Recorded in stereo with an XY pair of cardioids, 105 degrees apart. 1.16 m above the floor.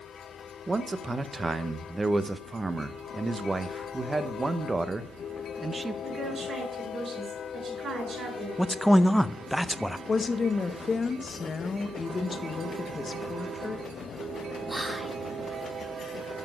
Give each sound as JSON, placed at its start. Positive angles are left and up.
{"t": 0.7, "sound": "a man speaking", "azimuth_deg": -25, "distance_m": 0.9}
{"t": 6.0, "sound": "a woman speaking", "azimuth_deg": -40, "distance_m": 4.5}
{"t": 8.6, "sound": "a man speaking", "azimuth_deg": 0, "distance_m": 0.5}
{"t": 10.1, "sound": "a woman speaking", "azimuth_deg": 30, "distance_m": 0.9}
{"t": 14.7, "sound": "whispering", "azimuth_deg": -15, "distance_m": 2.5}